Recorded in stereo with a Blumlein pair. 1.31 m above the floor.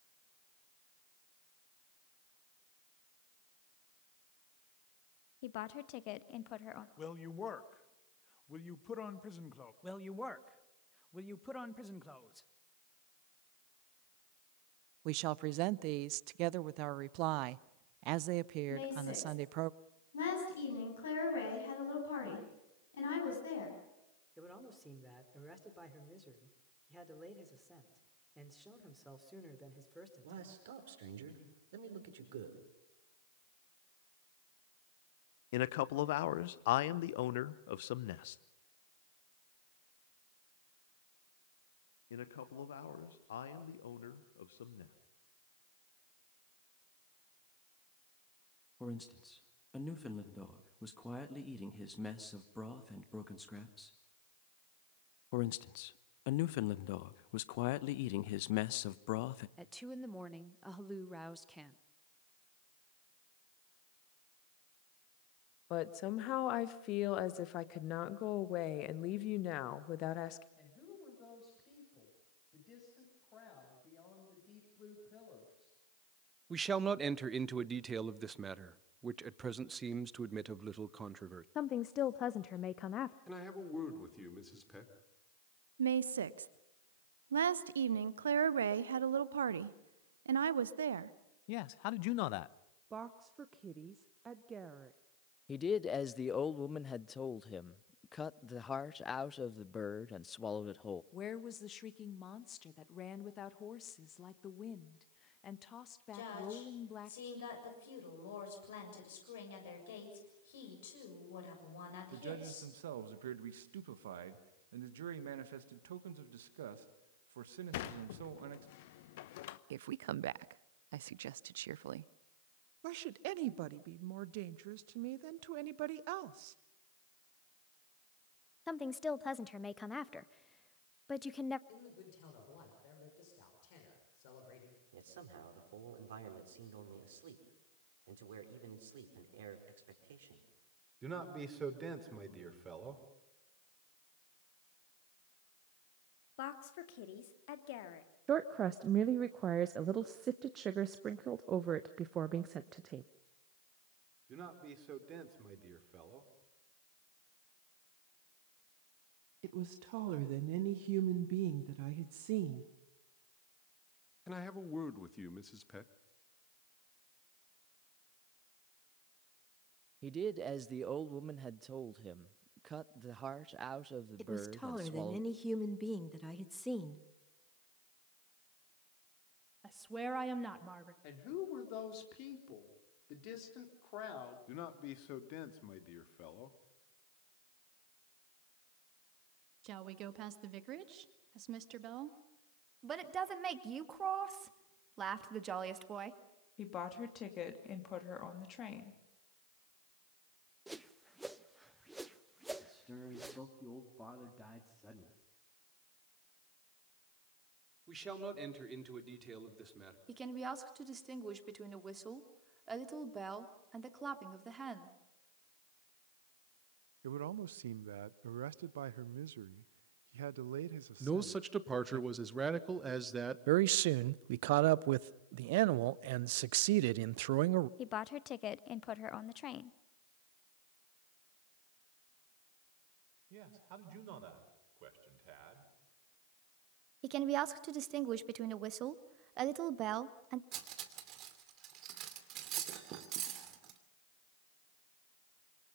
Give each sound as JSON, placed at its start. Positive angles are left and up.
{"t": 5.4, "sound": "a woman speaking", "azimuth_deg": 55, "distance_m": 0.8}
{"t": 7.0, "sound": "a woman speaking", "azimuth_deg": 20, "distance_m": 1.6}
{"t": 9.8, "sound": "a woman speaking", "azimuth_deg": 5, "distance_m": 1.7}
{"t": 15.1, "sound": "a woman speaking", "azimuth_deg": -40, "distance_m": 0.6}
{"t": 18.7, "sound": "a woman speaking", "azimuth_deg": 65, "distance_m": 10.0}
{"t": 24.4, "sound": "a man speaking", "azimuth_deg": 0, "distance_m": 4.0}
{"t": 30.2, "sound": "a man speaking", "azimuth_deg": -55, "distance_m": 4.5}
{"t": 35.5, "sound": "a man speaking", "azimuth_deg": 55, "distance_m": 0.9}
{"t": 42.1, "sound": "a man speaking", "azimuth_deg": 65, "distance_m": 1.2}
{"t": 48.8, "sound": "a man speaking", "azimuth_deg": 5, "distance_m": 2.0}
{"t": 55.3, "sound": "a man speaking", "azimuth_deg": 50, "distance_m": 0.8}
{"t": 59.6, "sound": "a woman speaking", "azimuth_deg": 0, "distance_m": 1.3}
{"t": 65.7, "sound": "a woman speaking", "azimuth_deg": 40, "distance_m": 1.2}
{"t": 70.6, "sound": "a woman speaking", "azimuth_deg": 35, "distance_m": 9.0}
{"t": 76.5, "sound": "a man speaking", "azimuth_deg": -20, "distance_m": 0.9}
{"t": 81.5, "sound": "a woman speaking", "azimuth_deg": 30, "distance_m": 0.8}
{"t": 83.3, "sound": "a man speaking", "azimuth_deg": 5, "distance_m": 4.0}
{"t": 85.8, "sound": "a woman speaking", "azimuth_deg": -65, "distance_m": 1.0}
{"t": 91.5, "sound": "a man speaking", "azimuth_deg": 45, "distance_m": 0.7}
{"t": 92.9, "sound": "a woman speaking", "azimuth_deg": -20, "distance_m": 1.0}
{"t": 95.5, "sound": "a man speaking", "azimuth_deg": 20, "distance_m": 0.6}
{"t": 101.1, "sound": "a woman speaking", "azimuth_deg": 30, "distance_m": 1.2}
{"t": 106.1, "sound": "a woman speaking", "azimuth_deg": 60, "distance_m": 7.0}
{"t": 112.1, "sound": "a man speaking", "azimuth_deg": -60, "distance_m": 1.9}
{"t": 117.7, "sound": "a sliding door", "azimuth_deg": 50, "distance_m": 0.9}
{"t": 119.7, "sound": "a woman speaking", "azimuth_deg": -60, "distance_m": 0.5}
{"t": 122.8, "sound": "a woman speaking", "azimuth_deg": -50, "distance_m": 1.0}
{"t": 128.7, "sound": "a woman speaking", "azimuth_deg": 10, "distance_m": 1.0}
{"t": 131.7, "sound": "a man speaking", "azimuth_deg": 50, "distance_m": 6.0}
{"t": 134.9, "sound": "a man speaking", "azimuth_deg": -60, "distance_m": 5.0}
{"t": 141.0, "sound": "a man speaking", "azimuth_deg": -20, "distance_m": 5.0}
{"t": 146.4, "sound": "a woman speaking", "azimuth_deg": 50, "distance_m": 2.5}
{"t": 148.3, "sound": "a woman speaking", "azimuth_deg": -25, "distance_m": 0.9}
{"t": 154.3, "sound": "a man speaking", "azimuth_deg": -30, "distance_m": 4.5}
{"t": 159.4, "sound": "a woman speaking", "azimuth_deg": -50, "distance_m": 1.4}
{"t": 164.3, "sound": "a man speaking", "azimuth_deg": 10, "distance_m": 1.5}
{"t": 170.0, "sound": "a man speaking", "azimuth_deg": -20, "distance_m": 0.6}
{"t": 174.2, "sound": "a woman speaking", "azimuth_deg": 0, "distance_m": 2.0}
{"t": 179.6, "sound": "a woman speaking", "azimuth_deg": -10, "distance_m": 2.0}
{"t": 181.0, "sound": "a woman speaking", "azimuth_deg": 45, "distance_m": 4.0}
{"t": 184.5, "sound": "a man speaking", "azimuth_deg": 45, "distance_m": 2.0}
{"t": 189.6, "sound": "a woman speaking", "azimuth_deg": -35, "distance_m": 1.9}
{"t": 192.8, "sound": "a woman speaking", "azimuth_deg": -25, "distance_m": 2.0}
{"t": 196.6, "sound": "a woman speaking", "azimuth_deg": 30, "distance_m": 2.5}
{"t": 200.7, "sound": "a whoosh", "azimuth_deg": -5, "distance_m": 0.7}
{"t": 202.6, "sound": "a man speaking", "azimuth_deg": 5, "distance_m": 3.0}
{"t": 207.9, "sound": "a man speaking", "azimuth_deg": -20, "distance_m": 4.0}
{"t": 210.1, "sound": "a woman speaking", "azimuth_deg": -15, "distance_m": 2.5}
{"t": 217.0, "sound": "a man speaking", "azimuth_deg": -60, "distance_m": 0.7}
{"t": 221.0, "sound": "a man speaking", "azimuth_deg": -15, "distance_m": 1.3}
{"t": 223.5, "sound": "a man speaking", "azimuth_deg": -50, "distance_m": 0.6}
{"t": 227.8, "sound": "a woman speaking", "azimuth_deg": 30, "distance_m": 0.8}
{"t": 233.3, "sound": "a man speaking", "azimuth_deg": -45, "distance_m": 5.5}
{"t": 237.0, "sound": "a woman speaking", "azimuth_deg": -35, "distance_m": 1.0}
{"t": 240.5, "sound": "cutlery clinking", "azimuth_deg": -35, "distance_m": 2.5}